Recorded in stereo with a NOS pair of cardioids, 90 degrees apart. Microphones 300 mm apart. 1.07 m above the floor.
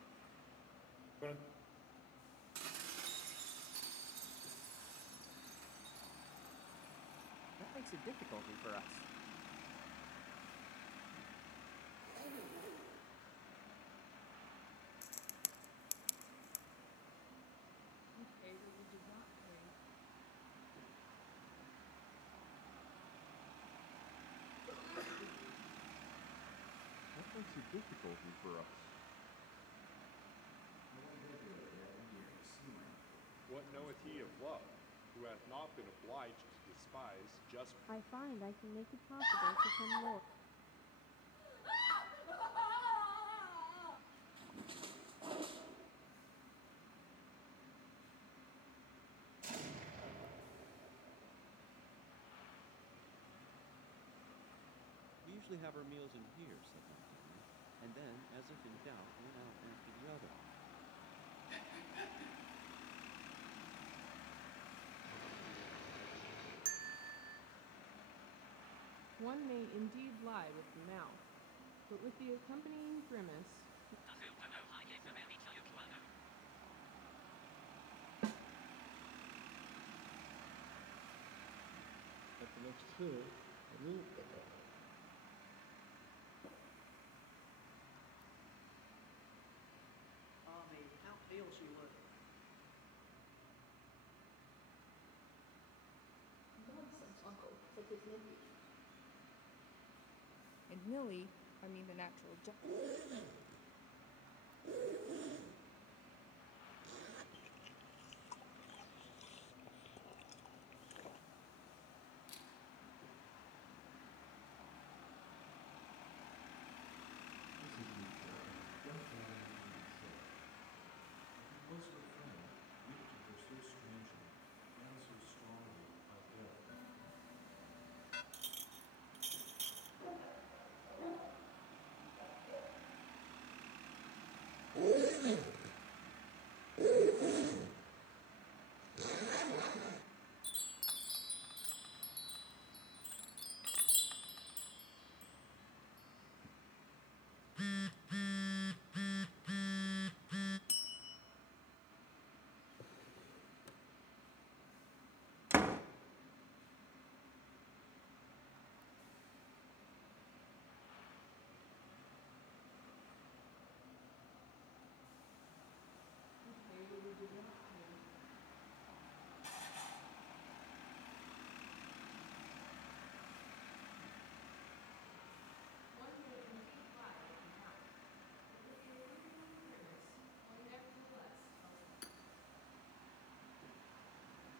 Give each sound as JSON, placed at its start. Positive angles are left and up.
{"t": 1.2, "sound": "a bicycle bell", "azimuth_deg": 5, "distance_m": 2.5}
{"t": 2.5, "sound": "dishes clattering", "azimuth_deg": -70, "distance_m": 1.3}
{"t": 7.6, "sound": "a man speaking", "azimuth_deg": 10, "distance_m": 0.7}
{"t": 12.0, "sound": "a zipper", "azimuth_deg": -30, "distance_m": 1.1}
{"t": 15.0, "sound": "a crack", "azimuth_deg": 20, "distance_m": 0.6}
{"t": 18.1, "sound": "a woman speaking", "azimuth_deg": 40, "distance_m": 2.0}
{"t": 24.7, "sound": "a sneeze", "azimuth_deg": 10, "distance_m": 6.0}
{"t": 27.1, "sound": "a man speaking", "azimuth_deg": 50, "distance_m": 0.8}
{"t": 30.9, "sound": "a man speaking", "azimuth_deg": 50, "distance_m": 9.0}
{"t": 33.5, "sound": "a man speaking", "azimuth_deg": 0, "distance_m": 2.5}
{"t": 37.9, "sound": "a woman speaking", "azimuth_deg": 10, "distance_m": 0.6}
{"t": 39.2, "sound": "a scream", "azimuth_deg": 15, "distance_m": 1.6}
{"t": 44.4, "sound": "a splash", "azimuth_deg": -15, "distance_m": 1.7}
{"t": 49.4, "sound": "an explosion", "azimuth_deg": -30, "distance_m": 3.0}
{"t": 55.2, "sound": "a man speaking", "azimuth_deg": -40, "distance_m": 0.7}
{"t": 61.5, "sound": "breathing", "azimuth_deg": 40, "distance_m": 4.5}
{"t": 65.0, "sound": "boiling", "azimuth_deg": 40, "distance_m": 6.0}
{"t": 66.7, "sound": "a bell", "azimuth_deg": -60, "distance_m": 1.5}
{"t": 69.2, "sound": "a woman speaking", "azimuth_deg": -65, "distance_m": 0.8}
{"t": 74.1, "sound": "whispering", "azimuth_deg": 5, "distance_m": 0.5}
{"t": 78.2, "sound": "a snare drum", "azimuth_deg": -60, "distance_m": 0.8}
{"t": 82.4, "sound": "a man speaking", "azimuth_deg": -45, "distance_m": 1.6}
{"t": 84.1, "sound": "laughter", "azimuth_deg": -15, "distance_m": 5.0}
{"t": 86.4, "sound": "tapping", "azimuth_deg": 20, "distance_m": 6.5}
{"t": 90.5, "sound": "a man speaking", "azimuth_deg": 70, "distance_m": 3.0}
{"t": 96.6, "sound": "a woman speaking", "azimuth_deg": 20, "distance_m": 4.5}
{"t": 100.7, "sound": "a woman speaking", "azimuth_deg": 25, "distance_m": 0.8}
{"t": 102.6, "sound": "a zipper", "azimuth_deg": -40, "distance_m": 1.6}
{"t": 107.3, "sound": "chewing", "azimuth_deg": 25, "distance_m": 0.6}
{"t": 112.3, "sound": "a camera shutter", "azimuth_deg": 55, "distance_m": 4.0}
{"t": 117.6, "sound": "a man speaking", "azimuth_deg": 50, "distance_m": 8.0}
{"t": 121.3, "sound": "a man speaking", "azimuth_deg": 45, "distance_m": 9.5}
{"t": 126.7, "sound": "a bell", "azimuth_deg": 35, "distance_m": 0.7}
{"t": 128.3, "sound": "a clink", "azimuth_deg": -25, "distance_m": 0.9}
{"t": 130.0, "sound": "a dog barking", "azimuth_deg": 25, "distance_m": 5.5}
{"t": 134.8, "sound": "a zipper", "azimuth_deg": -35, "distance_m": 0.8}
{"t": 140.4, "sound": "a chime", "azimuth_deg": 0, "distance_m": 0.7}
{"t": 147.3, "sound": "a phone buzzing", "azimuth_deg": 0, "distance_m": 0.7}
{"t": 150.7, "sound": "a bell", "azimuth_deg": 20, "distance_m": 1.7}
{"t": 152.8, "sound": "a drawer", "azimuth_deg": 35, "distance_m": 1.6}
{"t": 155.5, "sound": "a door slam", "azimuth_deg": -10, "distance_m": 1.1}
{"t": 166.4, "sound": "a woman speaking", "azimuth_deg": 50, "distance_m": 9.0}
{"t": 169.4, "sound": "dishes clattering", "azimuth_deg": 25, "distance_m": 4.5}
{"t": 175.9, "sound": "a woman speaking", "azimuth_deg": 70, "distance_m": 8.5}
{"t": 182.0, "sound": "hammering", "azimuth_deg": 50, "distance_m": 2.5}